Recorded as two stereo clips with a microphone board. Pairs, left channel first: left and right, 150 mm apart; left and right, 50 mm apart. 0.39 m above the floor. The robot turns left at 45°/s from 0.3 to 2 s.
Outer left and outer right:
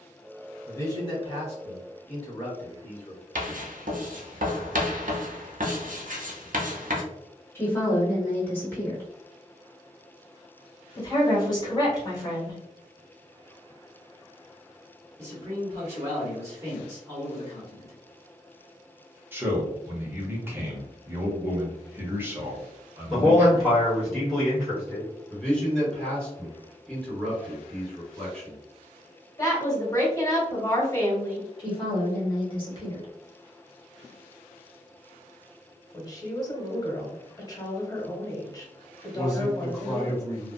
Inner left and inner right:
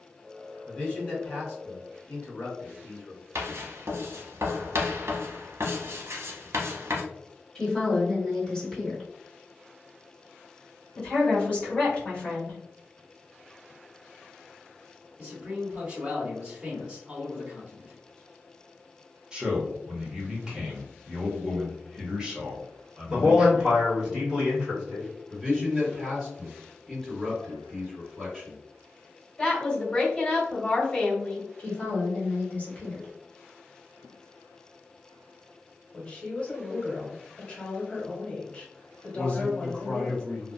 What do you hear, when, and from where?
0.7 s a man speaking: 155° left, 1.3 m; by 3.2 s 95° left, 1.3 m
3.4 s writing: 70° right (ahead or behind), 0.6 m
7.5 s a woman speaking: 15° left (ahead or behind), 1.6 m
11.0 s a woman speaking: 30° left (ahead or behind), 1.6 m
15.2 s a man speaking: 20° right (ahead or behind), 1.4 m
19.3 s a man speaking: 15° right (ahead or behind), 1.0 m
23.1 s a man speaking: centre (ahead or behind), 1.4 m
25.3 s a man speaking: 5° left (ahead or behind), 1.7 m
29.4 s a woman speaking: 25° left (ahead or behind), 1.5 m
31.6 s a woman speaking: 40° left (ahead or behind), 1.1 m
35.9 s a woman speaking: 25° left (ahead or behind), 1.1 m
39.1 s a man speaking: 25° left (ahead or behind), 1.3 m